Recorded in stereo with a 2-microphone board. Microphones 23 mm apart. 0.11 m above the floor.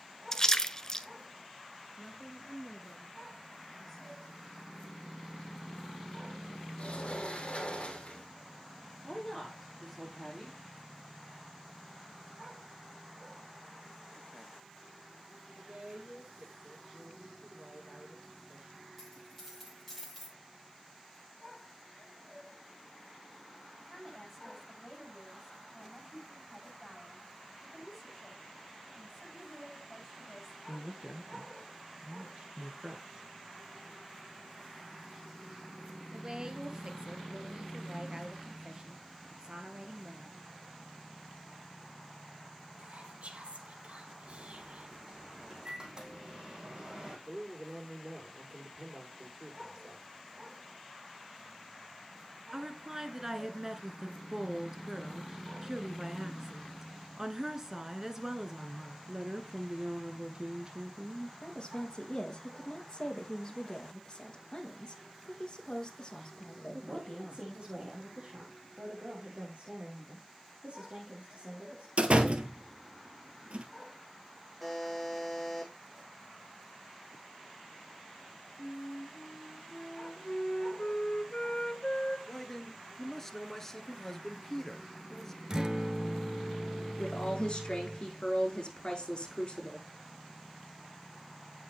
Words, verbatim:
Why not? This whole patty. Oh, look at it. Oh, it's fresh. The way you will fix it will lead you right out of confession, exonerating Leonard. I've just begun hearing. Who are you going to let me know? I can depend on the truth myself. I replied that I had met with the bold girl purely by accident, on her side as well as on her. Letter from the Honorable King Champion. That was fancy is, he could not say that he was regaled with the scent of onions, for he supposed the saucepan lid would be on his way out of the shop, where the girl had been staring at him. Missus Jenkins descended. Why then, you must know my second husband, Peter. With all his strength, he hurled his priceless crucible.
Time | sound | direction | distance
0.3 | a splash | 25° left (ahead or behind) | 0.9 m
2.0 | a woman speaking | 20° left (ahead or behind) | 1.4 m
6.8 | a sliding door | 50° left (ahead or behind) | 3.5 m
9.0 | a woman speaking | 5° right (ahead or behind) | 6 m
15.6 | a woman speaking | 60° right (ahead or behind) | 5 m
19.0 | a dropped coin | 5° left (ahead or behind) | 8 m
23.8 | a woman speaking | 5° right (ahead or behind) | 9.5 m
30.7 | a woman speaking | 40° right (ahead or behind) | 1.9 m
36.1 | a woman speaking | 35° right (ahead or behind) | 2 m
42.8 | whispering | 60° right (ahead or behind) | 3.5 m
44.2 | a microwave | 35° right (ahead or behind) | 4 m
47.3 | a man speaking | 15° right (ahead or behind) | 8 m
52.5 | a woman speaking | 20° right (ahead or behind) | 1.3 m
59.1 | a woman speaking | 35° right (ahead or behind) | 1.5 m
61.4 | a woman speaking | 35° left (ahead or behind) | 4 m
66.7 | a woman speaking | 50° right (ahead or behind) | 6.5 m
72.0 | a door slam | 55° right (ahead or behind) | 1.6 m
74.6 | a buzzer | 5° left (ahead or behind) | 6 m
78.6 | a flute | 40° left (ahead or behind) | 1.4 m
82.3 | a man speaking | 15° left (ahead or behind) | 1.8 m
85.5 | a guitar | 30° right (ahead or behind) | 1.7 m
87.0 | a woman speaking | 45° left (ahead or behind) | 6 m